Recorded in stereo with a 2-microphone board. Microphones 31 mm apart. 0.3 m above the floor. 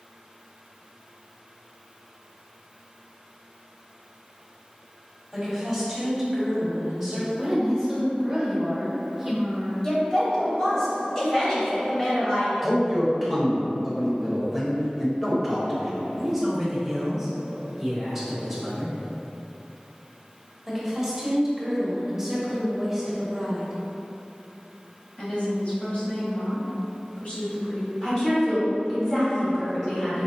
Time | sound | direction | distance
5.3 | a woman speaking | 5° right (ahead or behind) | 1.7 m
7.4 | a woman speaking | 20° right (ahead or behind) | 1.1 m
9.8 | a woman speaking | 20° left (ahead or behind) | 1.2 m
12.6 | a man speaking | centre (ahead or behind) | 0.9 m
16.1 | a man speaking | 10° right (ahead or behind) | 0.9 m
20.7 | a woman speaking | 15° right (ahead or behind) | 0.9 m
25.2 | a woman speaking | 45° left (ahead or behind) | 1.8 m
28.0 | a woman speaking | 25° left (ahead or behind) | 1.7 m